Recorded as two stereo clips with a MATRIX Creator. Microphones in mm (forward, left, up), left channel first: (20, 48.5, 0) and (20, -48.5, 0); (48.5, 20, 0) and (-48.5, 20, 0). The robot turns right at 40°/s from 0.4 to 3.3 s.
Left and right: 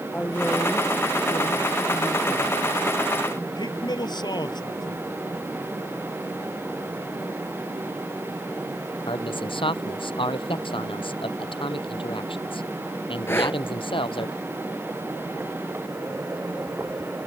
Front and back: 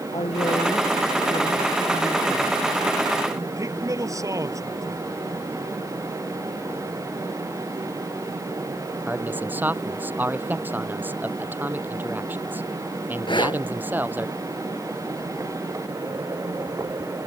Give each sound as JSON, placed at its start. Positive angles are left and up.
{"t": 0.1, "sound": "a woman speaking", "azimuth_deg": 15}
{"t": 3.6, "sound": "a man speaking", "azimuth_deg": 130}
{"t": 9.1, "sound": "a man speaking", "azimuth_deg": 110}
{"t": 13.3, "sound": "breathing", "azimuth_deg": 25}